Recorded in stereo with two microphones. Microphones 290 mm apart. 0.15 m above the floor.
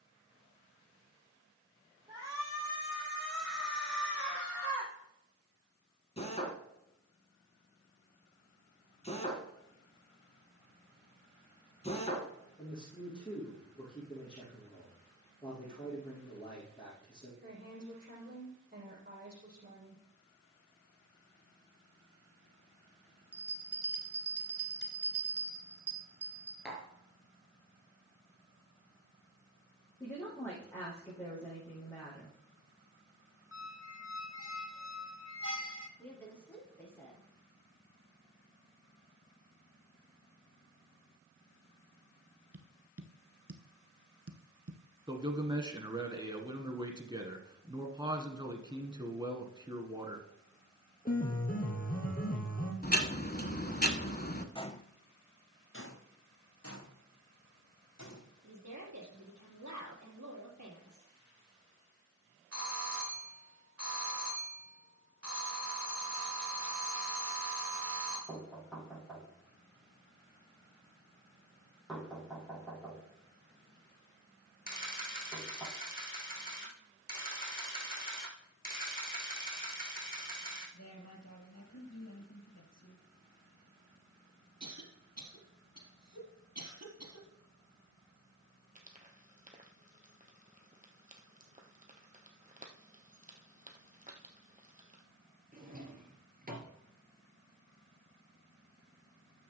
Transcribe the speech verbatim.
And the screw, too, will keep them in check and roll, while they try to bring the light back to some. Her hands were trembling, and her eyes were smiling. He did not like ask if there was anything the matter. You've been asleep, they said. So Gilgamesh and Arad Ea went on their way together, nor paused until they came to a well of pure water.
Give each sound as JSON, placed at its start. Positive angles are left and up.
{"t": 2.1, "sound": "a shout", "side_deg": -15, "distance_m": 3.5}
{"t": 6.2, "sound": "a drill", "side_deg": 20, "distance_m": 1.7}
{"t": 12.6, "sound": "a man speaking", "side_deg": 15, "distance_m": 5.0}
{"t": 17.4, "sound": "a woman speaking", "side_deg": -30, "distance_m": 6.0}
{"t": 23.3, "sound": "a bell", "side_deg": -40, "distance_m": 1.5}
{"t": 26.6, "sound": "tapping", "side_deg": 0, "distance_m": 2.5}
{"t": 30.0, "sound": "a woman speaking", "side_deg": 10, "distance_m": 4.5}
{"t": 33.5, "sound": "a squeak", "side_deg": 45, "distance_m": 1.0}
{"t": 36.0, "sound": "a woman speaking", "side_deg": 5, "distance_m": 4.0}
{"t": 42.5, "sound": "tapping", "side_deg": -55, "distance_m": 0.8}
{"t": 45.1, "sound": "a man speaking", "side_deg": -15, "distance_m": 1.3}
{"t": 51.0, "sound": "a piano", "side_deg": 30, "distance_m": 1.5}
{"t": 52.8, "sound": "ticking", "side_deg": 35, "distance_m": 0.7}
{"t": 54.5, "sound": "footsteps", "side_deg": 15, "distance_m": 0.6}
{"t": 58.4, "sound": "a woman speaking", "side_deg": -70, "distance_m": 3.5}
{"t": 62.5, "sound": "a doorbell", "side_deg": -50, "distance_m": 3.5}
{"t": 68.3, "sound": "knocking", "side_deg": 5, "distance_m": 3.5}
{"t": 74.7, "sound": "a camera shutter", "side_deg": 30, "distance_m": 2.5}
{"t": 80.7, "sound": "a woman speaking", "side_deg": 60, "distance_m": 2.5}
{"t": 84.6, "sound": "a cough", "side_deg": -65, "distance_m": 3.5}
{"t": 88.8, "sound": "frying", "side_deg": -25, "distance_m": 1.2}
{"t": 95.5, "sound": "a drawer", "side_deg": -30, "distance_m": 1.8}